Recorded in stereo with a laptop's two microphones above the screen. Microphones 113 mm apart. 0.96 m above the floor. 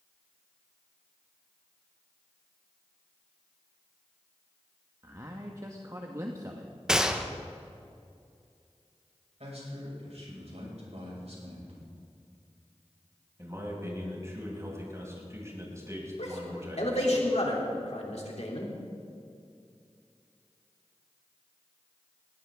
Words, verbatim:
I just caught a glimpse of it. Ask her if she would like to buy this land. In my opinion, a true and healthy constitution at the stage is the one which I... Elevation rudder, cried Mister Damon.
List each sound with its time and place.
5.0 s a man speaking: 30° right (ahead or behind), 1.4 m
6.9 s a gunshot: 5° right (ahead or behind), 0.9 m
9.4 s a man speaking: 70° right (ahead or behind), 6 m
13.4 s a man speaking: 25° right (ahead or behind), 6 m
16.2 s a man speaking: 75° left (ahead or behind), 3 m